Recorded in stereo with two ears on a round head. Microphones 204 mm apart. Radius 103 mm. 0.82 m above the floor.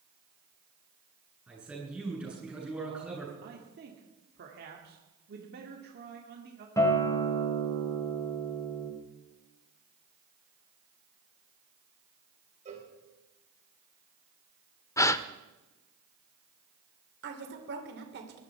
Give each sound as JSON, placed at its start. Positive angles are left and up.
{"t": 1.5, "sound": "a man speaking", "side_deg": -5, "distance_m": 9.0}
{"t": 3.4, "sound": "a man speaking", "side_deg": -45, "distance_m": 1.7}
{"t": 6.8, "sound": "a guitar", "side_deg": 15, "distance_m": 2.5}
{"t": 12.7, "sound": "a cowbell", "side_deg": -30, "distance_m": 4.0}
{"t": 15.0, "sound": "a gasp", "side_deg": 15, "distance_m": 0.6}
{"t": 17.2, "sound": "a woman speaking", "side_deg": -50, "distance_m": 3.0}